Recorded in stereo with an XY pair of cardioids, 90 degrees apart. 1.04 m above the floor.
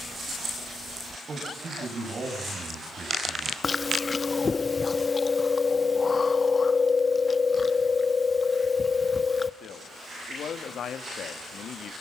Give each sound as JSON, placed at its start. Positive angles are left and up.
{"t": 1.3, "sound": "a man speaking", "azimuth_deg": -50, "distance_m": 7.5}
{"t": 3.6, "sound": "chewing", "azimuth_deg": 30, "distance_m": 0.8}
{"t": 9.6, "sound": "a man speaking", "azimuth_deg": 65, "distance_m": 1.9}